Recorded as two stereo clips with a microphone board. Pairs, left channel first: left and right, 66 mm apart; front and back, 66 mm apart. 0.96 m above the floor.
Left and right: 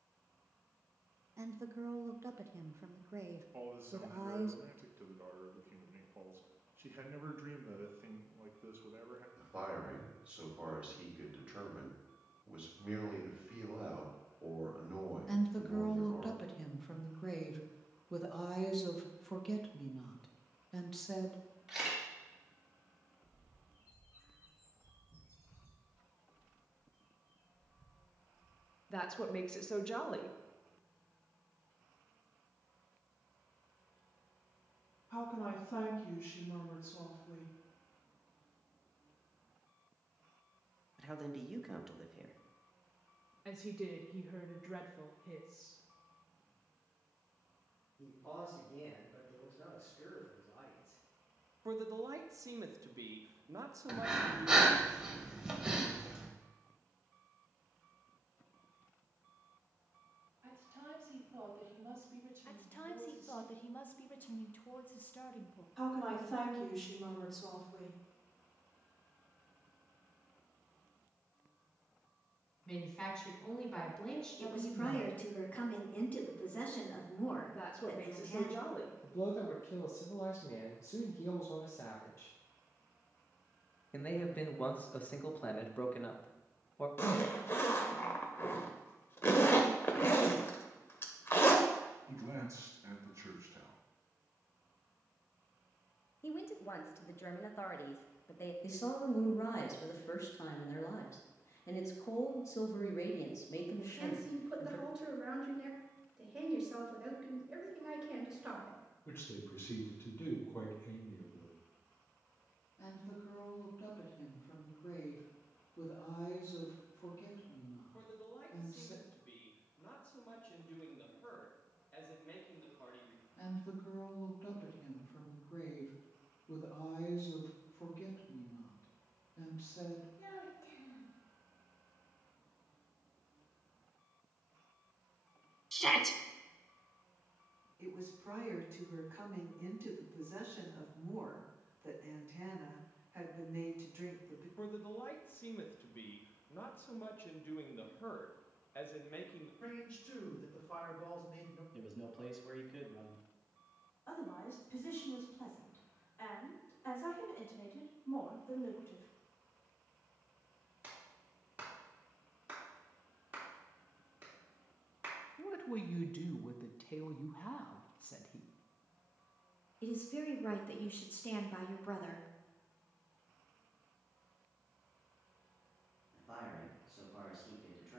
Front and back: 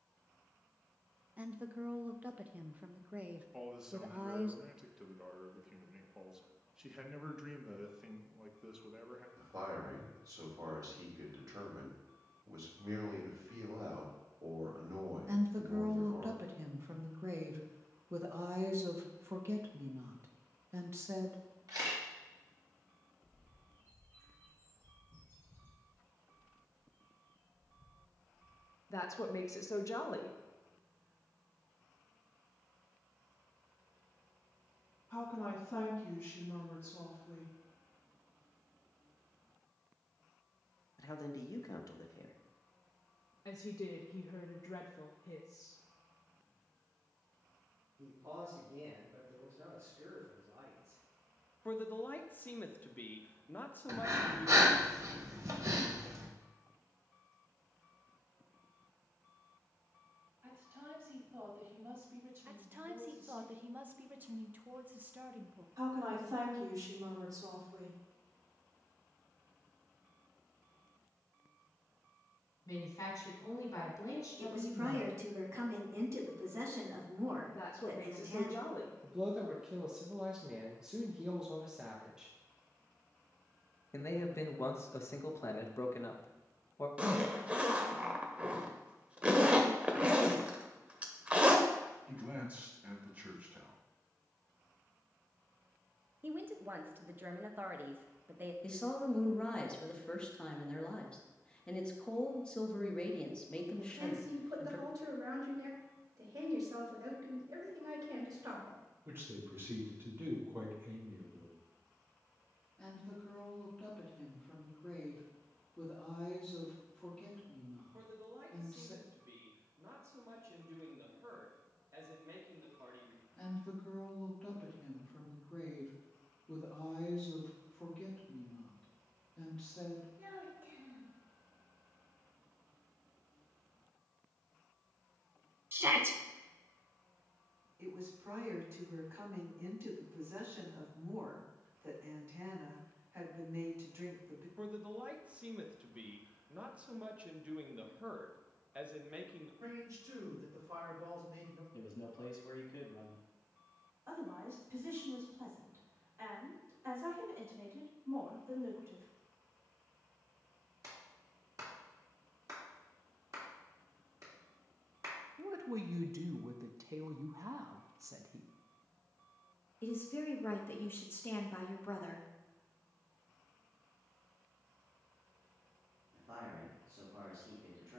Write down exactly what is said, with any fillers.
And the girl looked up at him from the grave, All this with sounded very eyes... romantic to the daughter of the king of Naples. She had never dreamed that a thing like this would ever happen. The firing, so far as he could determine, was merely to feel out or annoy And the, the girl looked army. up at him from the grave, with eyes of forget-me-not, and said... That's what makes it so jolly. How can I thank you, she murmured softly. But how then do you come to live here? As he did, he heard a dreadful hiss. He paused again, but there was not a stir from the lights. For the delight seemeth to be, not so much to At times he thought that he must be returning At times he thought that he must be returning towards his starting point. How can I thank you, she murmured softly. Manufactured only by a Blanche. It was prior to her coming into the possession of more. That's what makes it so jolly. A blow that would kill a civilized man soon heals one of a savage. It may have been once a single planet broken up, or... He glanced at the church tower. He went at once to the German authorities, but they... They saw the moon rise for the first time in their lives, and its cold, silvery radiance made them shudder. Fancy putting the halter around your neck to hang yourself without doing everything I can to stop it. Which they proceeded to do quite amiably. And the girl looked up at him from the grave, with eyes of forget-me-not. For the delight seems to be not so much in doing the hurt as in making the party re And the girl looked up at him from the grave, with eyes of forget-me-not, and said, Lord Tom. Shit! It was prior to her coming into the possession of more that Aunt Hannah had been made to drink the... For the delight seemeth to be not so much in doing the hurt as in making... Range too, that the fireballs made no... There was no place where he could run. Otherwise, position was pleasant, and, as I have intimated, more than lucrative. What will you do with the tale you have? Said he. It is very right that you should stand by your brother. The firing, so far as he could determine...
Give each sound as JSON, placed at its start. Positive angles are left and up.
{"t": 1.4, "sound": "a woman speaking", "azimuth_deg": -115, "distance_m": 0.6}
{"t": 3.5, "sound": "a man speaking", "azimuth_deg": -105, "distance_m": 0.9}
{"t": 9.4, "sound": "a man speaking", "azimuth_deg": -160, "distance_m": 2.5}
{"t": 15.3, "sound": "a woman speaking", "azimuth_deg": 175, "distance_m": 1.1}
{"t": 21.7, "sound": "a camera shutter", "azimuth_deg": -170, "distance_m": 2.5}
{"t": 23.2, "sound": "a bird", "azimuth_deg": 55, "distance_m": 2.5}
{"t": 28.9, "sound": "a woman speaking", "azimuth_deg": 15, "distance_m": 0.8}
{"t": 35.1, "sound": "a woman speaking", "azimuth_deg": 60, "distance_m": 1.7}
{"t": 41.0, "sound": "a man speaking", "azimuth_deg": -5, "distance_m": 0.8}
{"t": 43.5, "sound": "a woman speaking", "azimuth_deg": -5, "distance_m": 0.6}
{"t": 48.0, "sound": "a man speaking", "azimuth_deg": 160, "distance_m": 3.5}
{"t": 51.6, "sound": "a man speaking", "azimuth_deg": -60, "distance_m": 0.7}
{"t": 53.9, "sound": "breathing", "azimuth_deg": -165, "distance_m": 1.1}
{"t": 60.4, "sound": "a woman speaking", "azimuth_deg": -135, "distance_m": 2.5}
{"t": 62.5, "sound": "a woman speaking", "azimuth_deg": 135, "distance_m": 0.7}
{"t": 65.8, "sound": "a woman speaking", "azimuth_deg": 175, "distance_m": 3.0}
{"t": 72.7, "sound": "a woman speaking", "azimuth_deg": 20, "distance_m": 3.0}
{"t": 74.4, "sound": "a woman speaking", "azimuth_deg": 150, "distance_m": 1.9}
{"t": 77.5, "sound": "a woman speaking", "azimuth_deg": 35, "distance_m": 1.2}
{"t": 79.0, "sound": "a man speaking", "azimuth_deg": 105, "distance_m": 0.9}
{"t": 83.9, "sound": "a man speaking", "azimuth_deg": 35, "distance_m": 0.9}
{"t": 87.0, "sound": "a zipper", "azimuth_deg": 120, "distance_m": 0.9}
{"t": 92.1, "sound": "a man speaking", "azimuth_deg": -115, "distance_m": 1.4}
{"t": 96.2, "sound": "a woman speaking", "azimuth_deg": 130, "distance_m": 0.7}
{"t": 98.6, "sound": "a woman speaking", "azimuth_deg": 75, "distance_m": 1.3}
{"t": 103.8, "sound": "a woman speaking", "azimuth_deg": -165, "distance_m": 3.0}
{"t": 109.0, "sound": "a man speaking", "azimuth_deg": 135, "distance_m": 3.0}
{"t": 112.8, "sound": "a woman speaking", "azimuth_deg": 75, "distance_m": 1.9}
{"t": 117.9, "sound": "a man speaking", "azimuth_deg": 150, "distance_m": 2.5}
{"t": 123.4, "sound": "a woman speaking", "azimuth_deg": 80, "distance_m": 1.7}
{"t": 130.2, "sound": "a child speaking", "azimuth_deg": 125, "distance_m": 1.7}
{"t": 135.7, "sound": "a shout", "azimuth_deg": 175, "distance_m": 0.8}
{"t": 137.8, "sound": "a woman speaking", "azimuth_deg": -140, "distance_m": 3.0}
{"t": 144.6, "sound": "a man speaking", "azimuth_deg": 125, "distance_m": 0.8}
{"t": 149.6, "sound": "a man speaking", "azimuth_deg": 160, "distance_m": 3.5}
{"t": 151.7, "sound": "a man speaking", "azimuth_deg": 0, "distance_m": 1.7}
{"t": 154.1, "sound": "a woman speaking", "azimuth_deg": 140, "distance_m": 3.5}
{"t": 160.8, "sound": "a clap", "azimuth_deg": -150, "distance_m": 2.5}
{"t": 165.4, "sound": "a woman speaking", "azimuth_deg": 155, "distance_m": 0.5}
{"t": 169.8, "sound": "a woman speaking", "azimuth_deg": 45, "distance_m": 1.1}
{"t": 176.1, "sound": "a man speaking", "azimuth_deg": -175, "distance_m": 2.0}